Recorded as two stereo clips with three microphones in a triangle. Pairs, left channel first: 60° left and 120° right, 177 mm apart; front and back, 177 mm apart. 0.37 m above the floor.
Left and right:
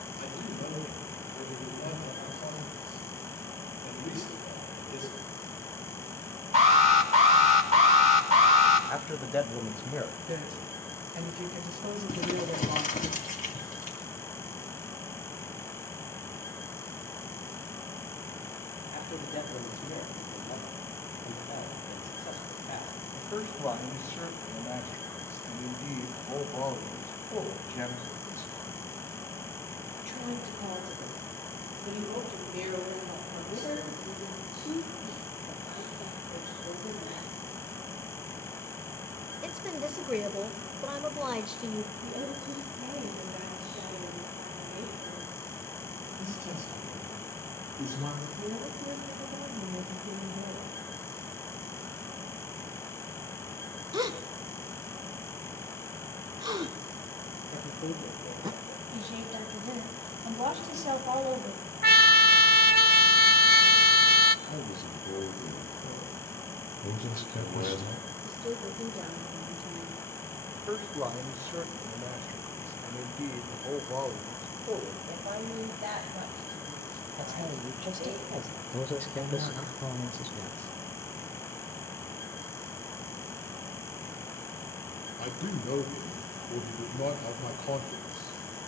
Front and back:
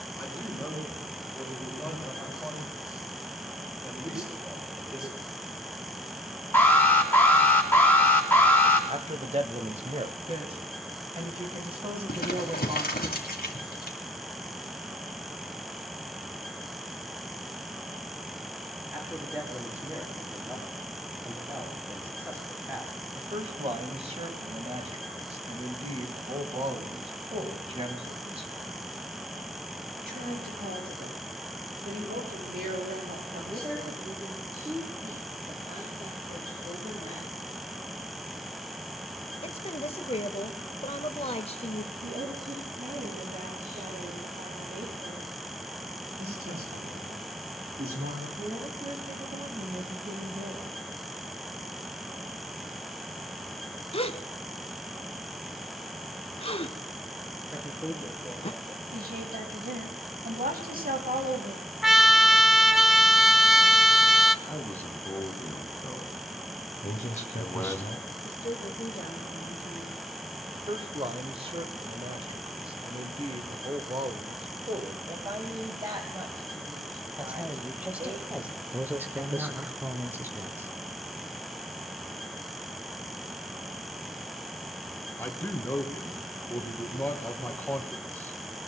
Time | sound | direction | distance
0.2 | a man speaking | 95° left | 9 m
6.5 | an alarm | 80° right | 4.5 m
8.9 | a man speaking | 140° left | 1.5 m
10.3 | a woman speaking | 130° right | 2.5 m
12.1 | crumpling | 25° left | 2.5 m
18.9 | a man speaking | 105° left | 7.5 m
23.1 | a man speaking | 130° left | 2.5 m
30.0 | a woman speaking | 160° right | 7 m
33.3 | a woman speaking | 125° left | 7 m
39.4 | a woman speaking | 40° right | 1.5 m
42.0 | a woman speaking | 145° right | 7 m
46.2 | a man speaking | 165° left | 8 m
48.4 | a woman speaking | 135° right | 2.5 m
53.9 | a gasp | 55° right | 0.7 m
57.5 | a man speaking | 95° left | 4.5 m
58.9 | a woman speaking | 160° right | 3 m
61.8 | a trumpet | 95° right | 0.5 m
64.5 | a man speaking | 80° left | 2.5 m
66.8 | a man speaking | 40° left | 1.8 m
68.2 | a woman speaking | 65° right | 3.5 m
70.5 | a man speaking | 175° left | 1.4 m
75.1 | a woman speaking | 120° right | 2.5 m
77.2 | a woman speaking | 100° right | 1.8 m
78.7 | a man speaking | 125° left | 1.0 m
85.2 | a man speaking | 75° left | 2.5 m